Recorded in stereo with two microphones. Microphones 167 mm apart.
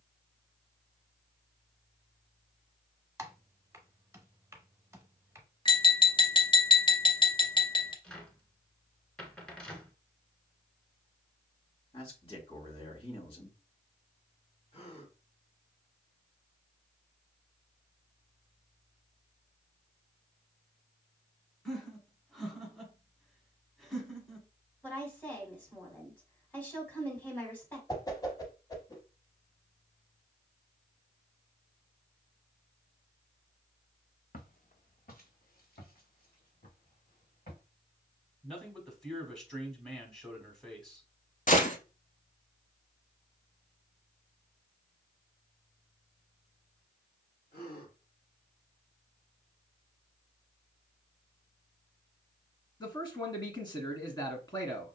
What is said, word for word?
That's Dick over there. He knows him. What I say, Miss Morland, I shall come and pay my respect. Nothing but the fear of a strange man showed in her face. The first one to be considered is that of Plato.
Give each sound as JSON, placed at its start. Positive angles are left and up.
{"t": 3.2, "sound": "typing on a keyboard", "side_deg": -15, "distance_m": 0.7}
{"t": 5.7, "sound": "tapping", "side_deg": 30, "distance_m": 1.0}
{"t": 8.0, "sound": "a cupboard door", "side_deg": 5, "distance_m": 0.9}
{"t": 11.9, "sound": "a man speaking", "side_deg": 35, "distance_m": 2.0}
{"t": 14.7, "sound": "a gasp", "side_deg": 40, "distance_m": 1.2}
{"t": 21.6, "sound": "laughter", "side_deg": 0, "distance_m": 1.5}
{"t": 24.8, "sound": "a woman speaking", "side_deg": 10, "distance_m": 1.5}
{"t": 27.9, "sound": "a whoosh", "side_deg": 25, "distance_m": 1.0}
{"t": 34.3, "sound": "footsteps", "side_deg": 60, "distance_m": 0.8}
{"t": 38.4, "sound": "a man speaking", "side_deg": 5, "distance_m": 1.2}
{"t": 41.5, "sound": "a gunshot", "side_deg": 55, "distance_m": 0.7}
{"t": 47.5, "sound": "a gasp", "side_deg": 75, "distance_m": 2.0}
{"t": 52.8, "sound": "a man speaking", "side_deg": 25, "distance_m": 1.6}